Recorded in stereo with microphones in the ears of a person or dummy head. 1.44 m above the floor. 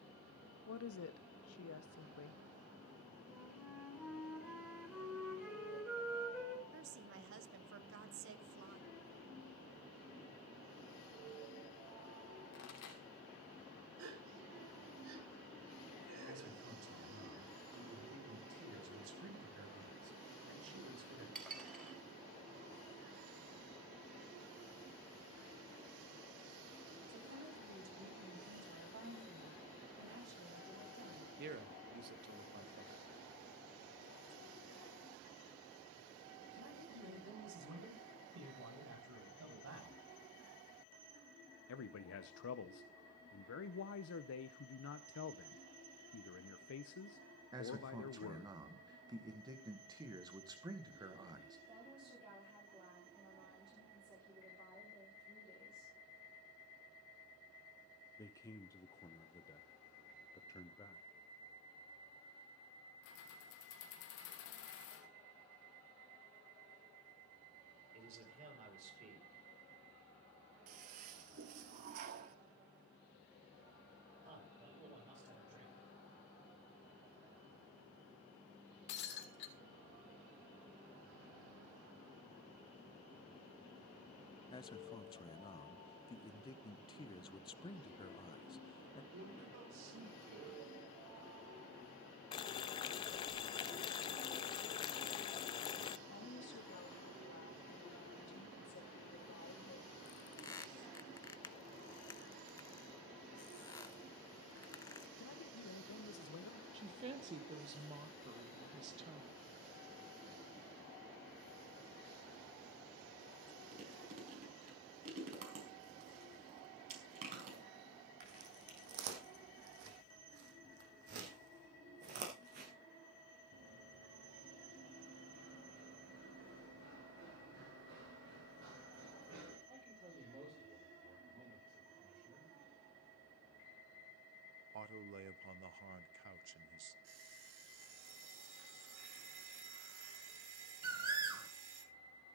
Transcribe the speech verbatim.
"What is it?" she asked simply. "Mercy, my husband, for God's sake, fly." As her thoughts were gone, they were leaving tears would spring to her eyes, and she would scream. Hira, Yusuf told my father. "Can I get you anything, Missus Winthrop?" he inquired after a double bow. "Everybody has troubles, and very wise are they who do not tell them, either in their faces As or by their words. As her thoughts ran on, the indignant tears would spring to her eyes. Then Mister Galahad glad and alarmed, and said he would abide there three days. They came to the corner of the deck, but turned back. It is of him I would speak. Come, the little one must have a drink. As her thoughts ran on, the indignant tears would spring to her eyes, and it would not seem to She fancied there was mockery in his tone. I can tell you most of what important moments of punishment. Otto lay upon the hard couch in his...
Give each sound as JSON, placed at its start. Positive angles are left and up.
{"t": 0.7, "sound": "a woman speaking", "side_deg": 90, "distance_m": 0.6}
{"t": 3.2, "sound": "a flute", "side_deg": -10, "distance_m": 6.0}
{"t": 6.7, "sound": "a woman speaking", "side_deg": -65, "distance_m": 1.1}
{"t": 12.5, "sound": "a pop", "side_deg": 75, "distance_m": 2.5}
{"t": 14.0, "sound": "a gasp", "side_deg": -80, "distance_m": 6.0}
{"t": 16.2, "sound": "a man speaking", "side_deg": -75, "distance_m": 6.5}
{"t": 21.4, "sound": "dishes clattering", "side_deg": 5, "distance_m": 4.0}
{"t": 27.1, "sound": "a woman speaking", "side_deg": -80, "distance_m": 8.5}
{"t": 31.4, "sound": "a man speaking", "side_deg": -60, "distance_m": 1.5}
{"t": 36.5, "sound": "a man speaking", "side_deg": -85, "distance_m": 10.0}
{"t": 41.7, "sound": "a man speaking", "side_deg": 75, "distance_m": 0.7}
{"t": 47.5, "sound": "a man speaking", "side_deg": -20, "distance_m": 1.8}
{"t": 51.7, "sound": "a woman speaking", "side_deg": -25, "distance_m": 4.5}
{"t": 58.2, "sound": "a man speaking", "side_deg": 20, "distance_m": 0.8}
{"t": 63.0, "sound": "keys jangling", "side_deg": 70, "distance_m": 1.3}
{"t": 67.9, "sound": "a man speaking", "side_deg": -45, "distance_m": 5.5}
{"t": 70.7, "sound": "a toilet flushing", "side_deg": -50, "distance_m": 1.5}
{"t": 74.2, "sound": "a man speaking", "side_deg": -25, "distance_m": 7.0}
{"t": 78.9, "sound": "breaking glass", "side_deg": 65, "distance_m": 1.9}
{"t": 84.5, "sound": "a man speaking", "side_deg": 25, "distance_m": 0.7}
{"t": 89.1, "sound": "a man speaking", "side_deg": -65, "distance_m": 4.5}
{"t": 92.3, "sound": "boiling", "side_deg": 30, "distance_m": 0.7}
{"t": 96.1, "sound": "a woman speaking", "side_deg": 65, "distance_m": 3.0}
{"t": 100.0, "sound": "a squeak", "side_deg": 20, "distance_m": 0.8}
{"t": 105.2, "sound": "a man speaking", "side_deg": 80, "distance_m": 1.0}
{"t": 106.7, "sound": "a woman speaking", "side_deg": -30, "distance_m": 1.2}
{"t": 113.7, "sound": "chewing", "side_deg": -45, "distance_m": 5.0}
{"t": 118.2, "sound": "footsteps", "side_deg": -45, "distance_m": 3.0}
{"t": 123.5, "sound": "running footsteps", "side_deg": -50, "distance_m": 4.5}
{"t": 129.7, "sound": "a man speaking", "side_deg": -35, "distance_m": 5.5}
{"t": 134.7, "sound": "a man speaking", "side_deg": -60, "distance_m": 0.5}
{"t": 137.0, "sound": "an alarm clock", "side_deg": -85, "distance_m": 9.5}
{"t": 140.8, "sound": "a bird", "side_deg": -20, "distance_m": 1.3}